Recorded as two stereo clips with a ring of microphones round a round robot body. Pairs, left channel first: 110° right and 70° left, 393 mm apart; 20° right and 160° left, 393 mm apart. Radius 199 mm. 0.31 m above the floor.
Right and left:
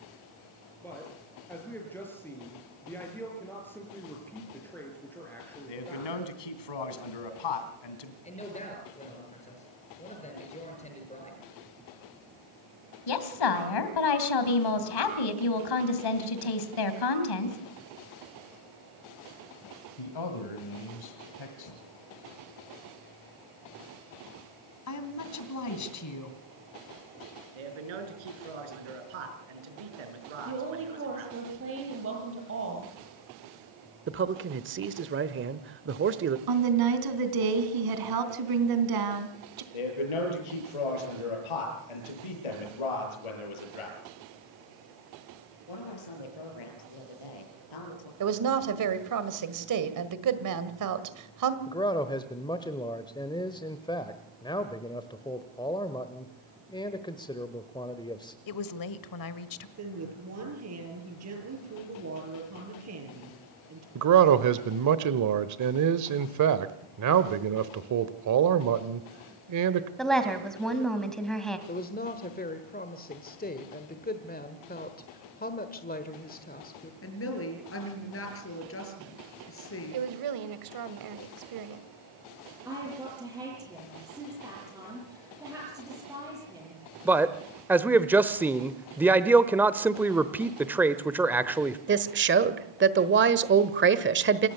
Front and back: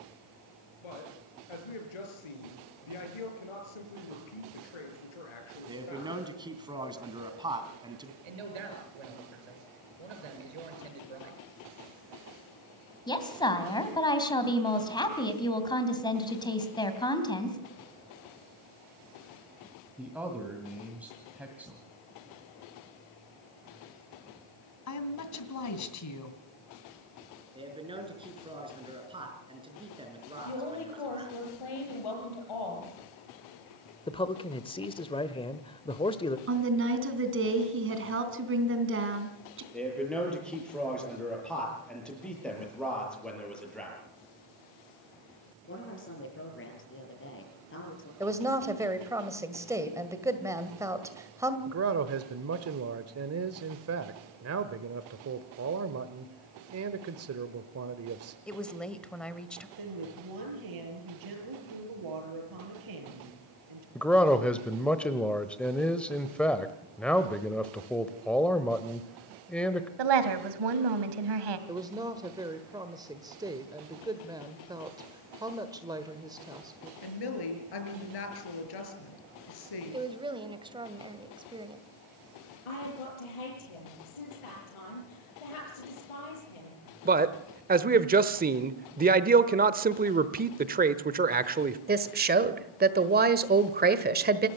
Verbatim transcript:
But, as we have just seen, the ideal cannot simply repeat the traits which are actually They have been known to keep frogs under a pot and to... And no doubt, one of them is your intended bride. Yes, sire, but I shall be most happy if you will condescend to taste their contents. The other means text. I am much obliged to you. They have been known to keep frogs under a pot and to beat them with rods. Your only course, we're playing and welcome to all. The publican had seized his right hand, the horse dealer... On the night of the day he had helped to bring them down. They had been known to keep frogs under a pot and to beat them with rods when there was a drought. One of our Sunday programs the other day. It was not a very promising state, and the good man felt hum. The grotto has been much enlarged and is, in fact, now big enough to hold all our mutton and a considerable quantity of... It was late when I reached... Then with one hand he gently threw the water upon the canyon. The grotto has been much enlarged and is, in fact, now big enough to hold all our mutton and a... The letter was one moment in her hand. It was not a very promising state, and the good man felt how much lighter his task would be. And Millie, I mean natural adjustment, you see. It was really an extraordinary experience. I have got to hate them since that time, perhaps to despise them. But, as we have just seen, the ideal cannot simply repeat the traits which are actually... This showed that the wise old crayfish had been...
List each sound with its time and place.
0.8 s a man speaking: 30° right, 6 m
5.7 s a man speaking: 125° right, 3 m
8.2 s a man speaking: 175° left, 5.5 m
13.1 s a woman speaking: 100° right, 2.5 m
20.0 s a man speaking: 115° right, 2 m
24.9 s a woman speaking: 70° right, 2.5 m
27.6 s a man speaking: 80° left, 5 m
30.4 s a woman speaking: 10° left, 8 m
34.1 s a man speaking: 45° left, 1.0 m
36.5 s a woman speaking: 100° left, 3 m
39.7 s a man speaking: 110° right, 7.5 m
45.7 s a woman speaking: 85° right, 7 m
48.2 s a woman speaking: 80° left, 2.0 m
51.7 s a man speaking: 175° left, 1.1 m
58.5 s a woman speaking: 110° right, 1.4 m
59.8 s a woman speaking: 120° left, 8 m
64.0 s a man speaking: 65° left, 1.1 m
70.0 s a woman speaking: 160° left, 1.9 m
71.7 s a woman speaking: 135° right, 1.4 m
77.0 s a woman speaking: 55° right, 5.5 m
79.9 s a woman speaking: 80° left, 1.7 m
82.7 s a woman speaking: 20° right, 7.5 m
87.0 s a man speaking: 145° left, 0.9 m
91.9 s a woman speaking: 110° left, 1.3 m